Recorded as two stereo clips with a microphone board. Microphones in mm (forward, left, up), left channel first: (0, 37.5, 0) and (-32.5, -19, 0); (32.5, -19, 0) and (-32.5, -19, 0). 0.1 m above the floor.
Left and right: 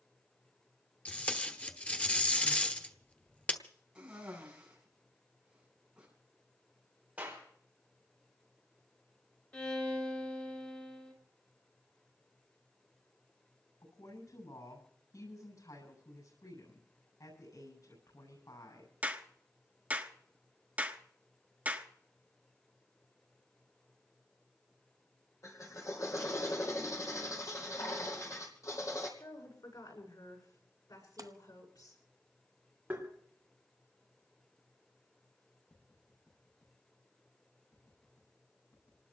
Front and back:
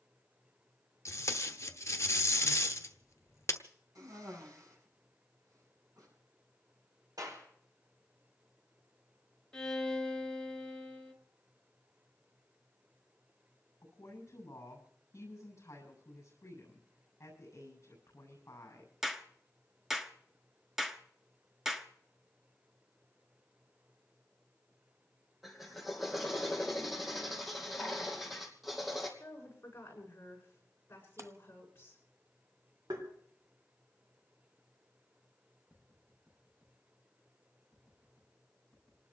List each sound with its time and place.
1.1 s tape being pulled: straight ahead, 1.0 m
4.0 s a cough: 165° left, 7 m
7.2 s a clap: 175° left, 4.5 m
9.5 s a violin: 55° left, 1.8 m
13.8 s a woman speaking: 45° left, 8 m
19.0 s a clap: 105° right, 1.0 m
25.4 s a drill: 95° left, 2.5 m
29.2 s a woman speaking: 55° left, 9 m
31.2 s a splash: 140° right, 0.8 m
32.9 s tapping: 175° left, 3.5 m
35.7 s tapping: 85° left, 7.5 m